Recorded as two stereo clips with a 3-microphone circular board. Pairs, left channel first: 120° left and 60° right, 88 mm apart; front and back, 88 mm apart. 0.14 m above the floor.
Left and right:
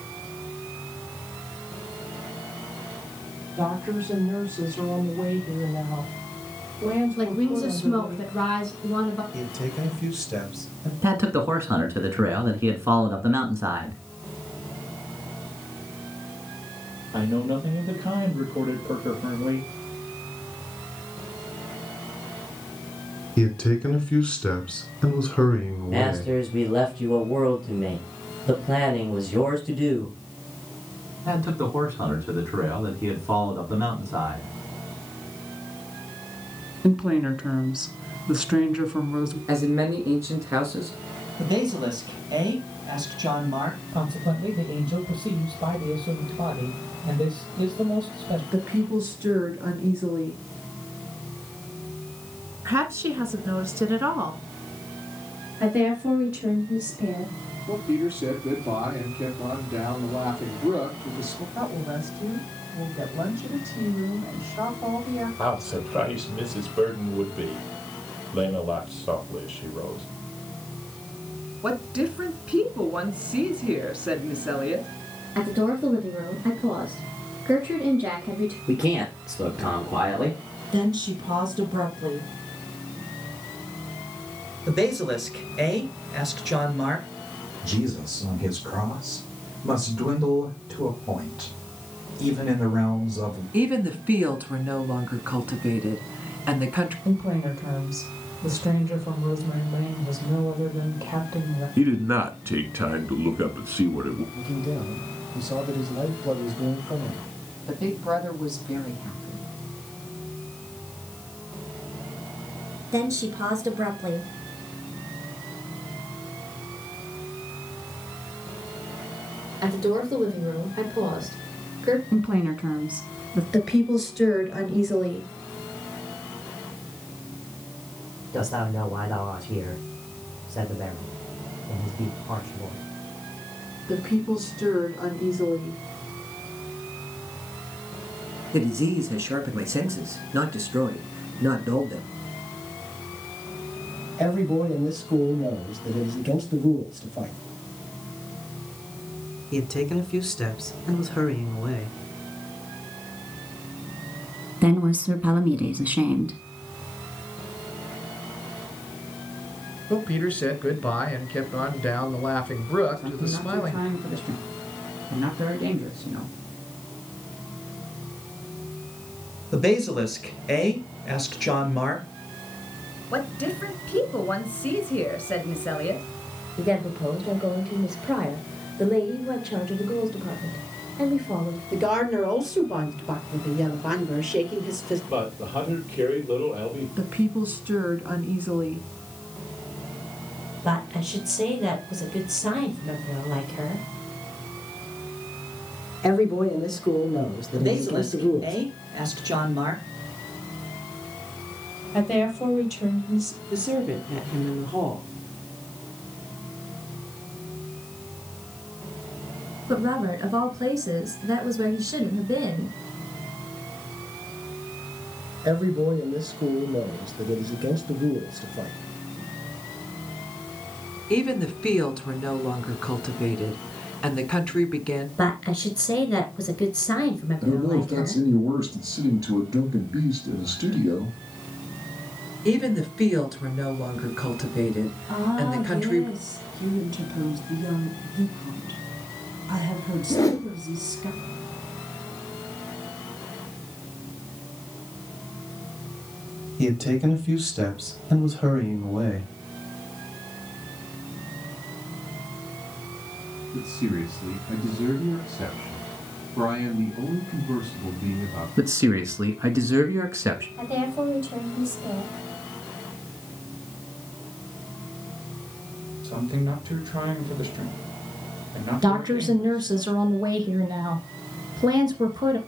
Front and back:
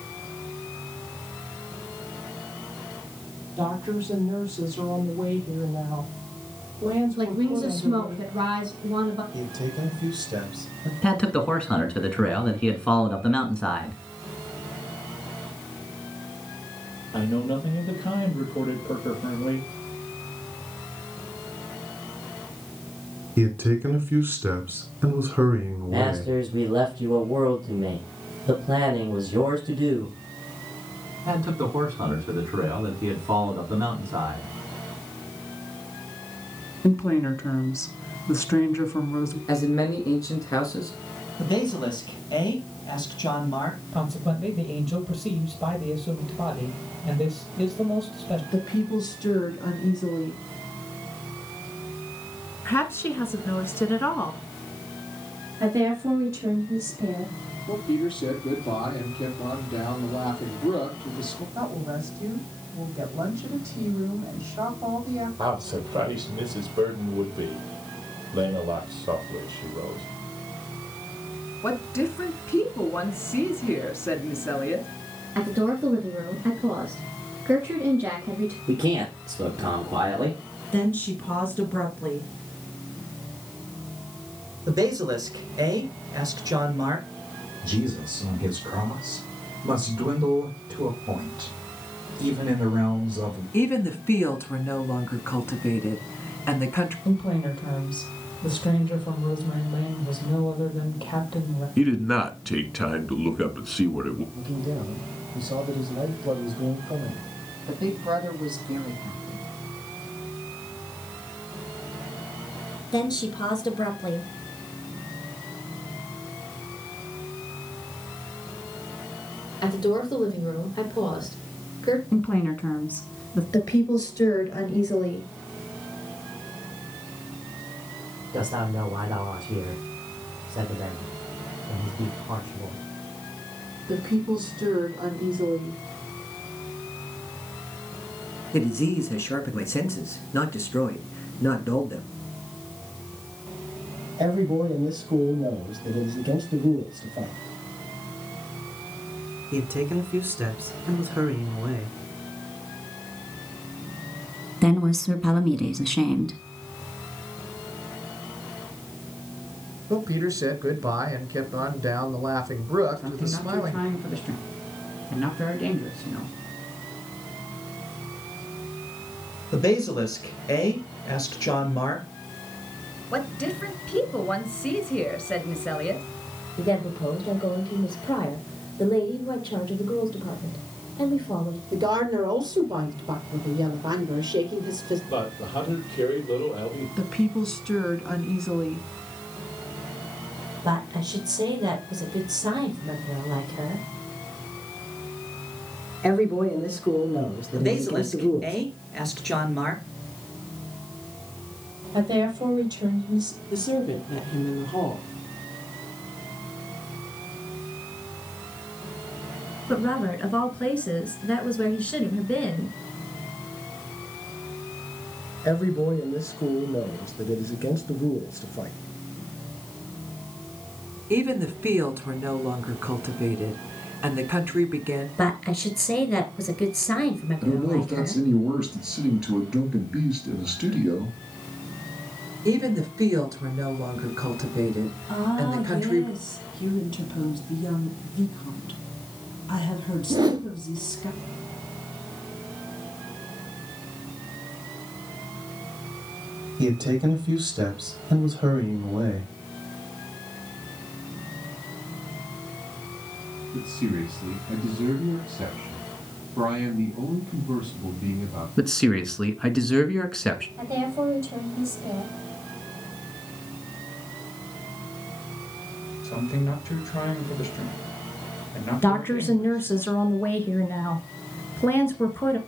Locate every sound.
3.6 s a woman speaking: 130° right, 4 m
7.2 s a woman speaking: 155° right, 5 m
9.3 s a man speaking: 145° right, 3.5 m
11.0 s a man speaking: 70° right, 1.4 m
17.1 s a man speaking: 20° right, 2.5 m
23.4 s a man speaking: 175° left, 1.1 m
25.9 s a man speaking: 150° right, 3 m
31.2 s a man speaking: 125° right, 5 m
36.8 s a woman speaking: 15° left, 1.2 m
39.5 s a man speaking: 20° right, 1.5 m
41.4 s a man speaking: 25° right, 3 m
43.9 s a man speaking: 95° right, 2.5 m
48.5 s a woman speaking: 5° right, 2.5 m
52.6 s a woman speaking: 35° right, 1.2 m
55.6 s a woman speaking: 130° right, 2.5 m
57.7 s a man speaking: straight ahead, 3.5 m
61.5 s a woman speaking: 130° right, 5 m
65.4 s a man speaking: 145° right, 3 m
71.6 s a woman speaking: 5° left, 1.5 m
75.3 s a woman speaking: 120° right, 1.7 m
78.7 s a man speaking: 135° right, 3 m
80.7 s a woman speaking: 65° right, 2 m
84.7 s a man speaking: 150° right, 2.5 m
87.6 s a man speaking: 140° right, 4.5 m
93.5 s a woman speaking: 15° right, 1.3 m
97.0 s a woman speaking: 10° right, 3.5 m
101.8 s a man speaking: 90° right, 1.3 m
104.3 s a man speaking: 145° right, 4.5 m
107.7 s a woman speaking: 150° right, 4 m
112.9 s a woman speaking: 15° right, 1.9 m
119.6 s a woman speaking: 25° right, 3 m
122.1 s a woman speaking: 20° right, 1.0 m
123.5 s a woman speaking: 30° left, 2.5 m
128.3 s a man speaking: 140° right, 4.5 m
133.9 s a woman speaking: 150° right, 5.5 m
138.5 s a man speaking: 30° right, 1.5 m
144.2 s a man speaking: 150° right, 4 m
149.5 s a man speaking: 170° right, 1.3 m
154.6 s a woman speaking: 85° right, 1.0 m
159.9 s a man speaking: 175° right, 1.3 m
163.0 s a man speaking: 85° right, 1.5 m
169.5 s a man speaking: 30° left, 2 m
173.1 s a woman speaking: 65° left, 1.3 m
176.6 s a woman speaking: 20° left, 3 m
181.7 s a woman speaking: 145° right, 2.5 m
185.1 s a man speaking: 10° left, 3.5 m
187.0 s a woman speaking: 75° right, 1.1 m
190.6 s a woman speaking: 145° right, 3 m
196.0 s a man speaking: 40° left, 1.2 m
197.6 s a man speaking: 85° right, 2.5 m
201.9 s a woman speaking: 150° right, 3.5 m
203.5 s a woman speaking: 15° left, 2 m
209.7 s a woman speaking: 70° right, 2 m
215.4 s a man speaking: 40° right, 1.7 m
221.1 s a woman speaking: straight behind, 1.1 m
225.2 s a woman speaking: 55° left, 1.4 m
227.4 s a man speaking: 100° right, 2.5 m
232.4 s a woman speaking: 150° right, 2 m
235.1 s a woman speaking: 20° right, 3.5 m
240.1 s a whoosh: 160° left, 0.7 m
246.6 s a man speaking: 150° right, 3.5 m
253.5 s a man speaking: 115° right, 4 m
258.6 s a man speaking: 80° right, 1.2 m
260.6 s a woman speaking: 130° right, 5 m
266.0 s a man speaking: 40° right, 2.5 m
268.8 s a woman speaking: 55° right, 1.7 m